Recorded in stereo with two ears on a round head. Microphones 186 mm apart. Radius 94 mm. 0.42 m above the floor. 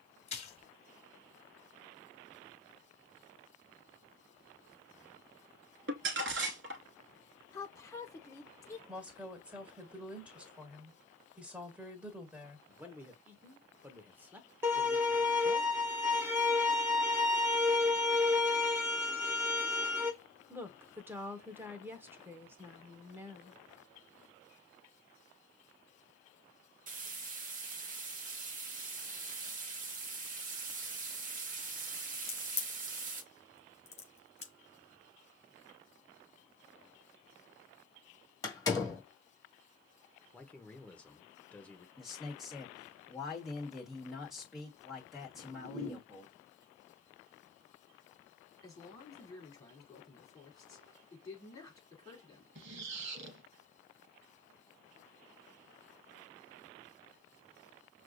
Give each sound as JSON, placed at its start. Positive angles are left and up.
{"t": 0.3, "sound": "a splash", "side_deg": 35, "distance_m": 2.0}
{"t": 5.9, "sound": "crumpling", "side_deg": -55, "distance_m": 0.9}
{"t": 7.5, "sound": "a woman speaking", "side_deg": 15, "distance_m": 0.7}
{"t": 8.9, "sound": "a woman speaking", "side_deg": -5, "distance_m": 1.4}
{"t": 12.7, "sound": "a man speaking", "side_deg": -10, "distance_m": 0.8}
{"t": 14.6, "sound": "a violin", "side_deg": -10, "distance_m": 1.5}
{"t": 20.5, "sound": "a woman speaking", "side_deg": -10, "distance_m": 0.8}
{"t": 26.9, "sound": "frying", "side_deg": -40, "distance_m": 0.8}
{"t": 32.2, "sound": "a crack", "side_deg": 35, "distance_m": 3.5}
{"t": 38.4, "sound": "a door slam", "side_deg": 20, "distance_m": 2.0}
{"t": 40.3, "sound": "a man speaking", "side_deg": 5, "distance_m": 0.8}
{"t": 42.0, "sound": "a man speaking", "side_deg": 0, "distance_m": 1.3}
{"t": 45.4, "sound": "a whoosh", "side_deg": 30, "distance_m": 4.0}
{"t": 48.6, "sound": "a man speaking", "side_deg": 20, "distance_m": 3.0}
{"t": 52.5, "sound": "a squeak", "side_deg": -55, "distance_m": 0.7}